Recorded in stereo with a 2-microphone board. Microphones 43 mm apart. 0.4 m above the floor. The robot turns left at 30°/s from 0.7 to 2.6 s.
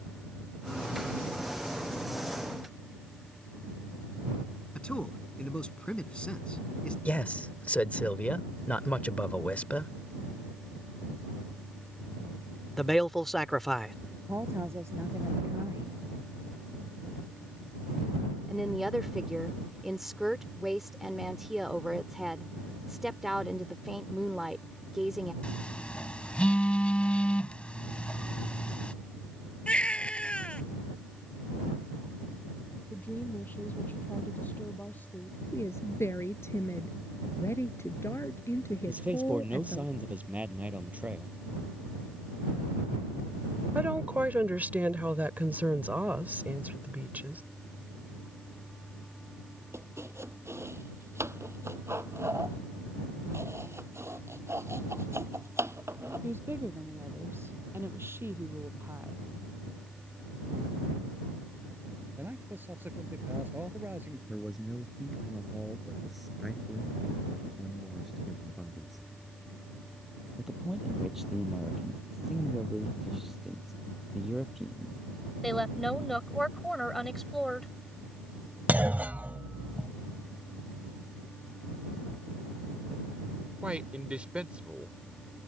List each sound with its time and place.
4.8 s a man speaking: 25° left (ahead or behind)
7.0 s a man speaking: 35° left (ahead or behind)
12.8 s a man speaking: 5° left (ahead or behind)
14.3 s a woman speaking: 75° right (ahead or behind)
18.5 s a woman speaking: 5° right (ahead or behind)
25.4 s a phone buzzing: 25° left (ahead or behind)
29.7 s a baby crying: 25° left (ahead or behind)
32.9 s a woman speaking: 40° left (ahead or behind)
35.5 s a woman speaking: 80° left
38.9 s a man speaking: 35° right (ahead or behind)
43.8 s a woman speaking: 40° right (ahead or behind)
49.7 s chopping: 85° right
56.2 s a woman speaking: 65° right (ahead or behind)
62.2 s a man speaking: 50° right (ahead or behind)
64.3 s a man speaking: centre (ahead or behind)
70.4 s a man speaking: 5° right (ahead or behind)
75.4 s a woman speaking: 5° left (ahead or behind)
78.7 s a clunk: 40° right (ahead or behind)
83.6 s a man speaking: 30° right (ahead or behind)